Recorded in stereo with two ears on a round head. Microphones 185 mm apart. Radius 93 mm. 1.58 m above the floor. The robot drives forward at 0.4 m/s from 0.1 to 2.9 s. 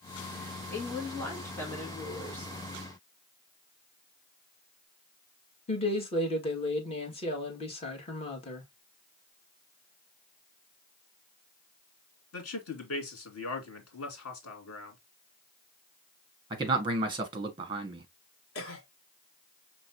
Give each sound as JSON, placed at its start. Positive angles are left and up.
{"t": 0.7, "sound": "a woman speaking", "side_deg": 15, "distance_m": 2.0}
{"t": 5.7, "sound": "a woman speaking", "side_deg": 30, "distance_m": 1.9}
{"t": 12.3, "sound": "a man speaking", "side_deg": 80, "distance_m": 2.0}
{"t": 16.5, "sound": "a man speaking", "side_deg": -25, "distance_m": 1.3}
{"t": 18.6, "sound": "a cough", "side_deg": 70, "distance_m": 1.5}